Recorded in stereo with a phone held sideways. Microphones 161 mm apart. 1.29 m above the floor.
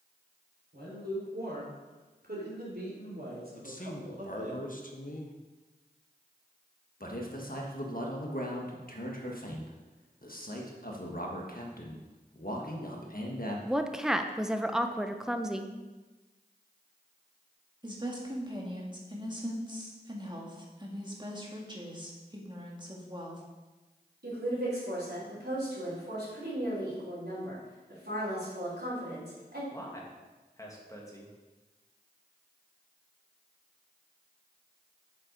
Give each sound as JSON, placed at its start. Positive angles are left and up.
{"t": 0.7, "sound": "a woman speaking", "side_deg": -80, "distance_m": 4.5}
{"t": 3.5, "sound": "a man speaking", "side_deg": 55, "distance_m": 1.2}
{"t": 7.0, "sound": "a man speaking", "side_deg": 60, "distance_m": 1.3}
{"t": 13.7, "sound": "a woman speaking", "side_deg": -5, "distance_m": 0.7}
{"t": 17.8, "sound": "a woman speaking", "side_deg": -25, "distance_m": 1.7}
{"t": 24.2, "sound": "a woman speaking", "side_deg": -80, "distance_m": 4.0}
{"t": 29.7, "sound": "a man speaking", "side_deg": 20, "distance_m": 1.8}